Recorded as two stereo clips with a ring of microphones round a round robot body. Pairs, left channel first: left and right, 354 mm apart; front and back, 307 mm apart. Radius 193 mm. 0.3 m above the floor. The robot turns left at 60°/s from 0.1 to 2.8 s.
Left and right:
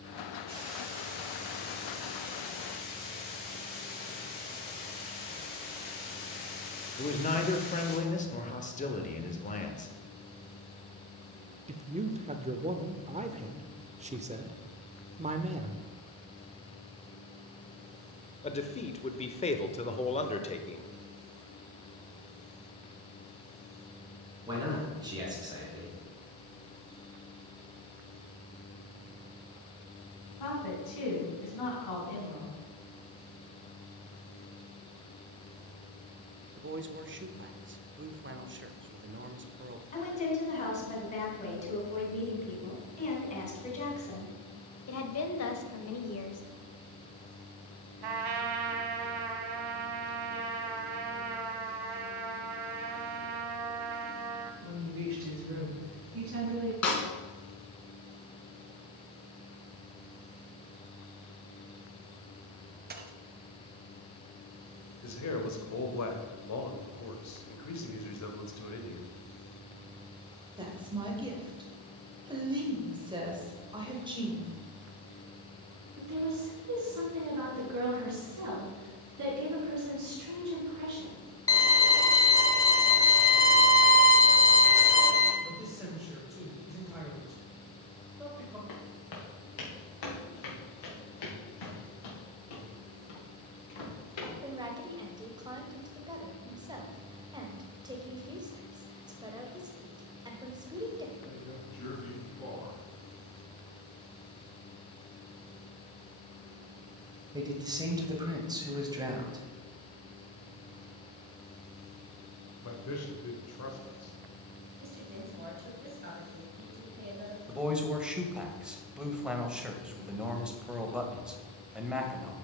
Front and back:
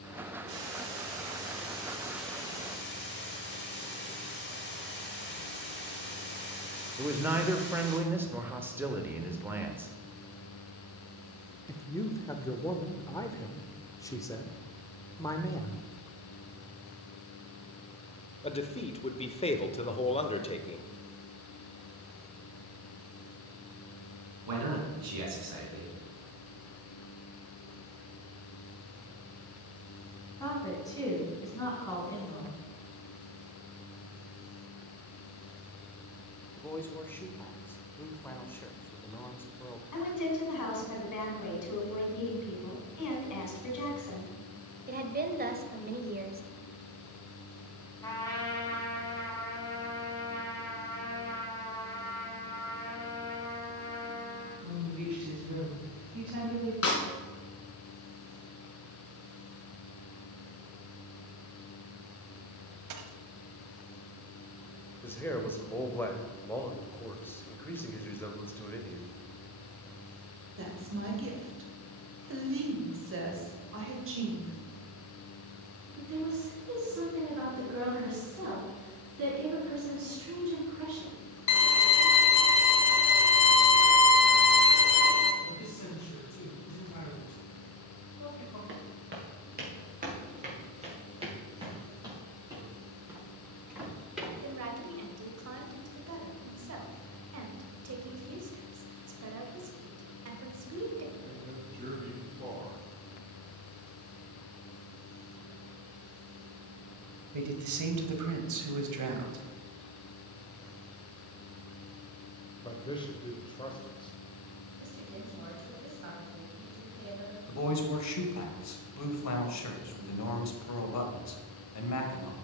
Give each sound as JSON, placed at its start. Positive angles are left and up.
{"t": 0.5, "sound": "a hiss", "azimuth_deg": -165, "distance_m": 5.0}
{"t": 7.0, "sound": "a man speaking", "azimuth_deg": 110, "distance_m": 1.4}
{"t": 11.7, "sound": "a man speaking", "azimuth_deg": -60, "distance_m": 0.9}
{"t": 18.4, "sound": "a man speaking", "azimuth_deg": 45, "distance_m": 1.0}
{"t": 24.5, "sound": "a man speaking", "azimuth_deg": -170, "distance_m": 3.5}
{"t": 30.4, "sound": "a woman speaking", "azimuth_deg": 80, "distance_m": 4.0}
{"t": 36.6, "sound": "a man speaking", "azimuth_deg": -75, "distance_m": 1.0}
{"t": 39.9, "sound": "a woman speaking", "azimuth_deg": 20, "distance_m": 3.0}
{"t": 44.9, "sound": "a woman speaking", "azimuth_deg": 125, "distance_m": 1.5}
{"t": 48.0, "sound": "a trumpet", "azimuth_deg": -80, "distance_m": 1.3}
{"t": 54.6, "sound": "a woman speaking", "azimuth_deg": -140, "distance_m": 2.5}
{"t": 56.8, "sound": "a snare drum", "azimuth_deg": 45, "distance_m": 3.0}
{"t": 62.9, "sound": "a dropped coin", "azimuth_deg": -155, "distance_m": 1.0}
{"t": 65.0, "sound": "a man speaking", "azimuth_deg": 80, "distance_m": 1.8}
{"t": 70.6, "sound": "a woman speaking", "azimuth_deg": -160, "distance_m": 1.9}
{"t": 76.0, "sound": "a woman speaking", "azimuth_deg": -130, "distance_m": 5.0}
{"t": 81.5, "sound": "a violin", "azimuth_deg": 10, "distance_m": 1.3}
{"t": 85.4, "sound": "a man speaking", "azimuth_deg": 0, "distance_m": 2.5}
{"t": 88.7, "sound": "footsteps", "azimuth_deg": 125, "distance_m": 4.0}
{"t": 94.4, "sound": "a woman speaking", "azimuth_deg": -165, "distance_m": 1.7}
{"t": 101.2, "sound": "a man speaking", "azimuth_deg": 120, "distance_m": 4.5}
{"t": 107.3, "sound": "a man speaking", "azimuth_deg": -170, "distance_m": 1.8}
{"t": 112.6, "sound": "a man speaking", "azimuth_deg": 70, "distance_m": 1.7}
{"t": 114.8, "sound": "a woman speaking", "azimuth_deg": -150, "distance_m": 3.0}
{"t": 117.5, "sound": "a man speaking", "azimuth_deg": -5, "distance_m": 1.7}